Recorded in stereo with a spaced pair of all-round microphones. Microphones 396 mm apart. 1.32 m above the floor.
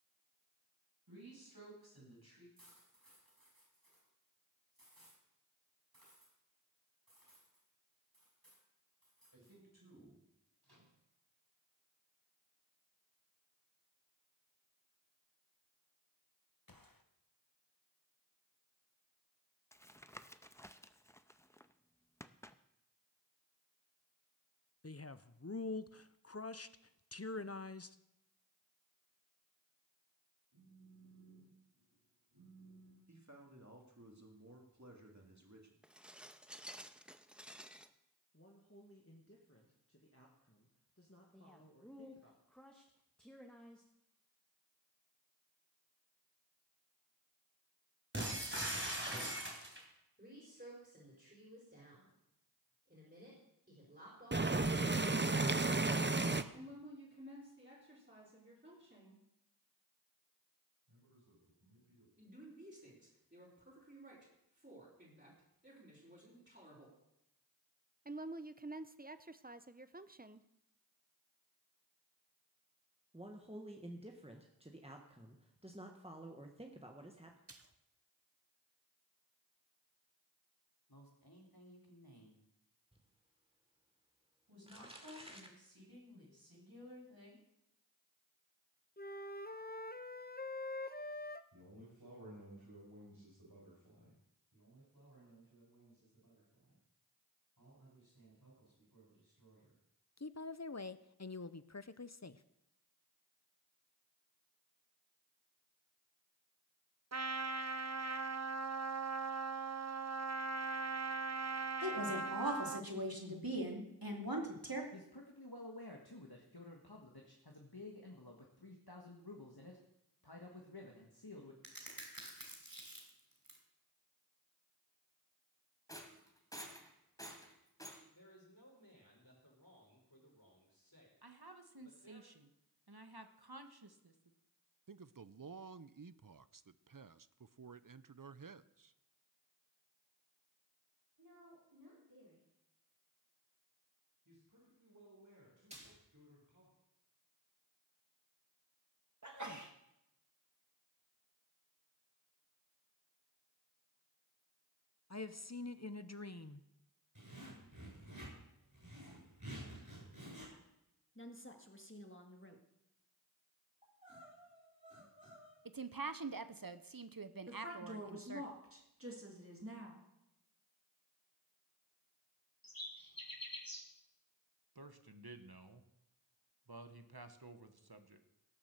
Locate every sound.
1.1 s a woman speaking: 70° right (ahead or behind), 7.5 m; by 2.5 s 80° right, 8 m
2.6 s cutlery clinking: 70° right (ahead or behind), 6 m
9.3 s a man speaking: 70° right (ahead or behind), 7 m
10.6 s a microwave: 85° right, 8.5 m
16.7 s a gunshot: 65° left (ahead or behind), 1.1 m
19.7 s tapping: 5° left (ahead or behind), 0.5 m
24.8 s a man speaking: 40° left (ahead or behind), 0.6 m
30.5 s a phone buzzing: 75° right (ahead or behind), 7.5 m
33.1 s a man speaking: 45° right (ahead or behind), 2 m
35.8 s dishes clattering: 5° right (ahead or behind), 0.7 m
38.3 s a man speaking: 35° left (ahead or behind), 1.7 m
41.3 s a man speaking: 5° left (ahead or behind), 1.3 m
48.1 s breaking glass: 30° right (ahead or behind), 3 m
50.2 s a woman speaking: 30° right (ahead or behind), 4.5 m
54.3 s boiling: 30° right (ahead or behind), 0.6 m
56.5 s a woman speaking: 30° right (ahead or behind), 3.5 m
60.9 s a man speaking: 85° right, 9 m
62.2 s a man speaking: 30° right (ahead or behind), 4 m
68.0 s a woman speaking: 25° right (ahead or behind), 0.7 m
73.1 s a man speaking: 15° right (ahead or behind), 1.3 m
77.5 s a splash: 40° right (ahead or behind), 0.9 m
80.9 s a man speaking: 70° left (ahead or behind), 3 m
82.9 s crumpling: 15° right (ahead or behind), 1.7 m
84.5 s a woman speaking: 75° right (ahead or behind), 7 m
89.0 s a flute: 25° left (ahead or behind), 0.6 m
91.5 s a man speaking: 85° right, 6 m
94.5 s a man speaking: 60° right (ahead or behind), 7.5 m
100.2 s a woman speaking: 45° left (ahead or behind), 0.6 m
107.1 s a trumpet: 45° right (ahead or behind), 0.6 m
111.8 s a woman speaking: 65° right (ahead or behind), 2.5 m
114.9 s a man speaking: 80° left, 1.5 m
121.6 s a crack: 65° right (ahead or behind), 3 m
125.9 s a rattle: 10° left (ahead or behind), 2 m
128.1 s a man speaking: 65° left (ahead or behind), 5.5 m
131.2 s a woman speaking: 80° right, 1.3 m
134.9 s a man speaking: 60° right (ahead or behind), 0.5 m
141.2 s a woman speaking: 70° right (ahead or behind), 4.5 m
144.2 s a man speaking: 55° right (ahead or behind), 4 m
145.7 s a splash: 15° right (ahead or behind), 3.5 m
149.2 s a sneeze: 50° right (ahead or behind), 1.3 m
155.1 s a woman speaking: 45° left (ahead or behind), 0.8 m
157.2 s a zipper: 55° right (ahead or behind), 7.5 m
161.2 s a woman speaking: 30° left (ahead or behind), 1.7 m
163.8 s crying: 20° right (ahead or behind), 4 m
165.7 s a woman speaking: 65° right (ahead or behind), 0.8 m
167.5 s a woman speaking: 35° right (ahead or behind), 2.5 m
172.6 s a bird: 65° left (ahead or behind), 1.9 m
174.8 s a man speaking: 80° right, 1.2 m